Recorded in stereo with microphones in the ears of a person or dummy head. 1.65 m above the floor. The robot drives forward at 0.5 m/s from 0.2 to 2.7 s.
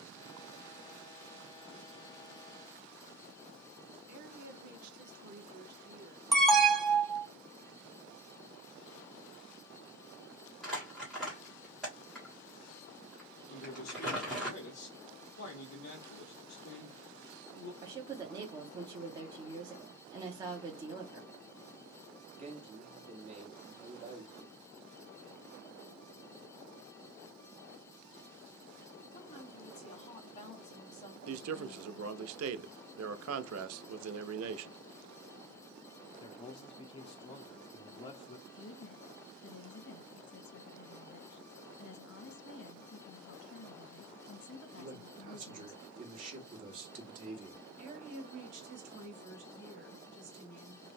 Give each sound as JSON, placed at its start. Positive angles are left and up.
{"t": 4.1, "sound": "a woman speaking", "side_deg": -45, "distance_m": 0.5}
{"t": 6.3, "sound": "an alarm", "side_deg": 0, "distance_m": 0.7}
{"t": 10.6, "sound": "crumpling", "side_deg": -5, "distance_m": 1.5}
{"t": 13.5, "sound": "a man speaking", "side_deg": 50, "distance_m": 0.9}
{"t": 17.8, "sound": "a woman speaking", "side_deg": -25, "distance_m": 0.5}
{"t": 22.3, "sound": "a man speaking", "side_deg": -40, "distance_m": 1.2}
{"t": 29.1, "sound": "a woman speaking", "side_deg": 30, "distance_m": 1.3}
{"t": 31.3, "sound": "a man speaking", "side_deg": -70, "distance_m": 0.5}
{"t": 36.2, "sound": "a man speaking", "side_deg": 25, "distance_m": 0.5}
{"t": 38.5, "sound": "a woman speaking", "side_deg": 70, "distance_m": 0.9}
{"t": 44.8, "sound": "a man speaking", "side_deg": -45, "distance_m": 1.2}
{"t": 47.8, "sound": "a woman speaking", "side_deg": -60, "distance_m": 1.5}